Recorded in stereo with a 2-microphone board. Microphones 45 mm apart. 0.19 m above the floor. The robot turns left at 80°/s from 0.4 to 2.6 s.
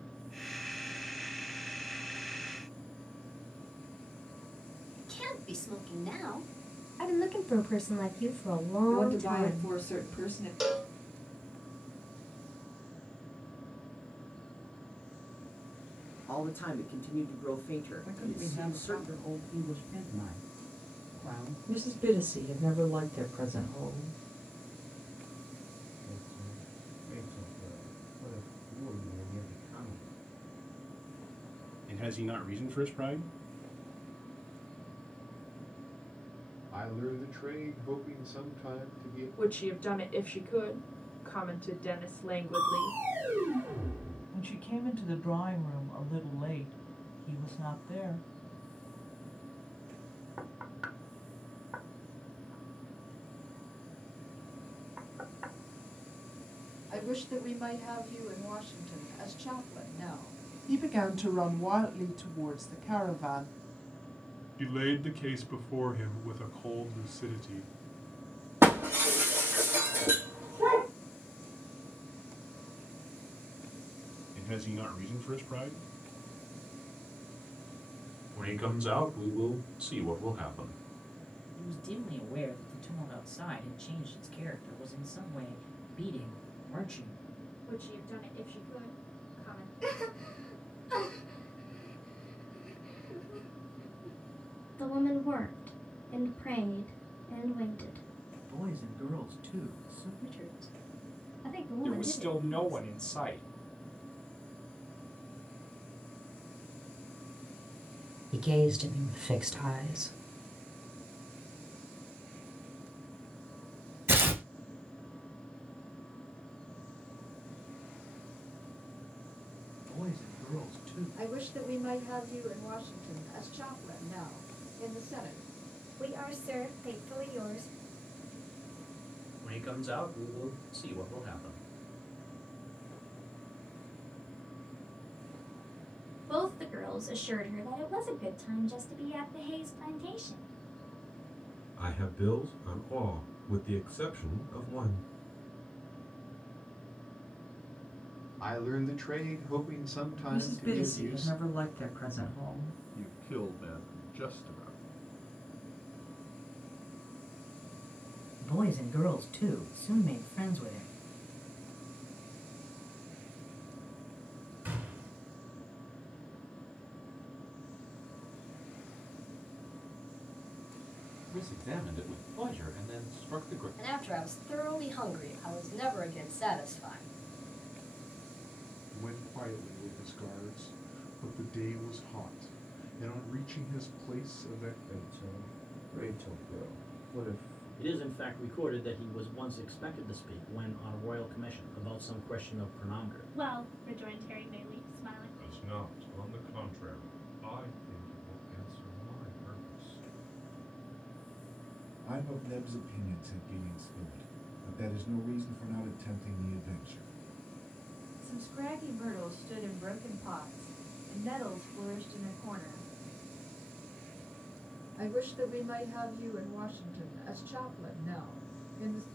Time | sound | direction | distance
5.0 | a woman speaking | 15° left (ahead or behind) | 1.2 m
7.0 | a woman speaking | 15° left (ahead or behind) | 1.2 m
8.9 | a woman speaking | 50° left (ahead or behind) | 2.5 m
10.6 | a cowbell | 5° right (ahead or behind) | 0.7 m
16.3 | a man speaking | 60° left (ahead or behind) | 1.9 m
18.0 | a man speaking | 55° right (ahead or behind) | 2.5 m
21.7 | a woman speaking | 50° right (ahead or behind) | 2.5 m
26.1 | a woman speaking | 55° right (ahead or behind) | 3 m
31.9 | a man speaking | 30° right (ahead or behind) | 1.3 m
36.7 | a man speaking | 25° right (ahead or behind) | 1.9 m
39.4 | a woman speaking | 35° left (ahead or behind) | 1.5 m
42.5 | crushing | 50° right (ahead or behind) | 2.5 m
44.3 | a woman speaking | 35° left (ahead or behind) | 1.3 m
50.4 | knocking | 20° right (ahead or behind) | 0.8 m
56.9 | a woman speaking | 5° left (ahead or behind) | 1.1 m
60.7 | a woman speaking | centre (ahead or behind) | 1.0 m
64.6 | a man speaking | 5° left (ahead or behind) | 1.0 m
68.6 | breaking glass | 60° right (ahead or behind) | 2.0 m
74.3 | a man speaking | 15° right (ahead or behind) | 1.7 m
78.3 | a man speaking | 25° right (ahead or behind) | 1.4 m
81.6 | a man speaking | 15° left (ahead or behind) | 2 m
87.7 | a woman speaking | 50° left (ahead or behind) | 1.6 m
89.8 | a gasp | 15° left (ahead or behind) | 1.3 m
94.8 | a woman speaking | 40° left (ahead or behind) | 2.5 m
98.4 | a man speaking | 45° right (ahead or behind) | 2 m
100.2 | a woman speaking | 10° left (ahead or behind) | 1.9 m
101.8 | a man speaking | 20° left (ahead or behind) | 1.3 m
108.3 | a woman speaking | 15° right (ahead or behind) | 1.0 m
114.1 | tearing paper | 65° right (ahead or behind) | 1.1 m
119.8 | a man speaking | 15° left (ahead or behind) | 2 m
121.2 | a woman speaking | 40° right (ahead or behind) | 2 m
126.0 | a woman speaking | 35° right (ahead or behind) | 2.5 m
129.4 | a man speaking | 5° left (ahead or behind) | 2 m
136.3 | a woman speaking | 15° right (ahead or behind) | 1.7 m
141.8 | a man speaking | 35° left (ahead or behind) | 2.5 m
148.4 | a man speaking | 10° left (ahead or behind) | 1.5 m
150.3 | a woman speaking | 55° left (ahead or behind) | 2.5 m
152.9 | a man speaking | 40° left (ahead or behind) | 1.5 m
158.4 | a man speaking | 40° left (ahead or behind) | 1.5 m
164.7 | a gunshot | 50° right (ahead or behind) | 3 m
171.3 | a man speaking | 20° right (ahead or behind) | 1.1 m
173.8 | a man speaking | 20° left (ahead or behind) | 1.5 m
178.9 | a man speaking | 20° left (ahead or behind) | 1.3 m
184.9 | a woman speaking | 60° right (ahead or behind) | 2.5 m
187.8 | a man speaking | 35° left (ahead or behind) | 2.5 m
193.3 | a woman speaking | 30° right (ahead or behind) | 2 m
195.4 | a man speaking | 20° right (ahead or behind) | 2 m
202.0 | a man speaking | 45° right (ahead or behind) | 2.5 m
208.2 | a woman speaking | 45° right (ahead or behind) | 3 m
215.0 | a woman speaking | 60° right (ahead or behind) | 2.5 m